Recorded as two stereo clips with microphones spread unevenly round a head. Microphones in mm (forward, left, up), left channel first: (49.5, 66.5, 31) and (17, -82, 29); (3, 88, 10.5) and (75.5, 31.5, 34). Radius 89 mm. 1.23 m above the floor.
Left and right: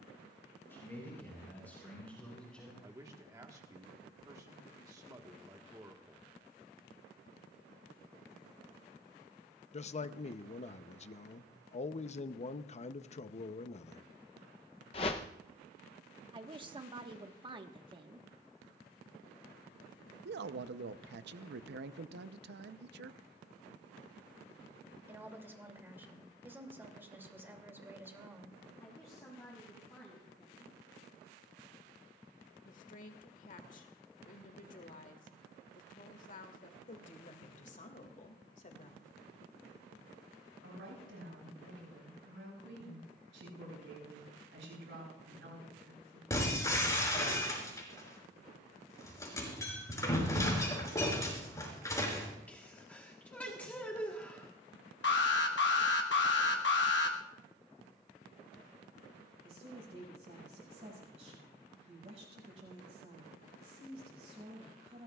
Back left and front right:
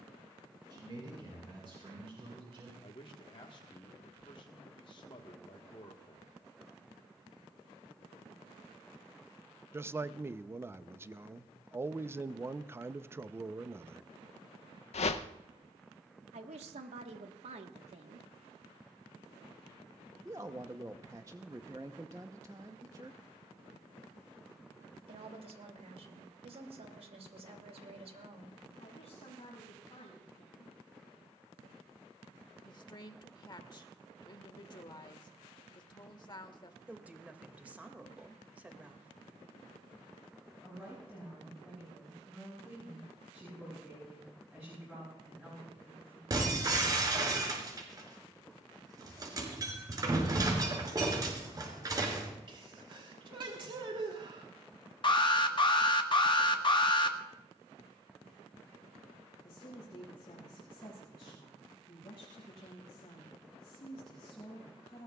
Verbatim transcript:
Maybe in that strange little jet. I wish to ask you if a person could be smothered like chloroform. Just like me when I was young, always in one kind of trouble or another. I wish somebody would find the thing. We all want a little patching, repairing from time to time, teacher. In all but this one passion. His unselfishness was ever as great as her own. I wish somebody would find it. The string to catch, individualize, the tone sounds that will do nothing dishonorable, said Ralph. Wrote down English, she gave as she dropped an elevator. As soon as David saw the success of the shot, he rushed to the giant cell, seized his sword, and cut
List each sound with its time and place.
0.7 s a man speaking: straight ahead, 5 m; by 2.7 s 5° right, 4 m
2.8 s a man speaking: 175° right, 1.3 m
9.7 s a man speaking: 30° left, 0.6 m
14.9 s a whoosh: 135° left, 0.6 m
16.3 s a woman speaking: 45° right, 1.3 m
20.2 s a man speaking: 110° right, 0.6 m
25.1 s a woman speaking: 25° right, 2.5 m
28.8 s a woman speaking: 145° left, 4.5 m
32.6 s a woman speaking: 115° left, 1.6 m
36.9 s a woman speaking: 40° left, 2 m
40.6 s a woman speaking: 120° right, 9 m
46.3 s breaking glass: 10° left, 5 m
52.5 s a sneeze: 5° right, 1.3 m
55.0 s an alarm: 105° left, 1.4 m
59.4 s a woman speaking: 160° right, 5.5 m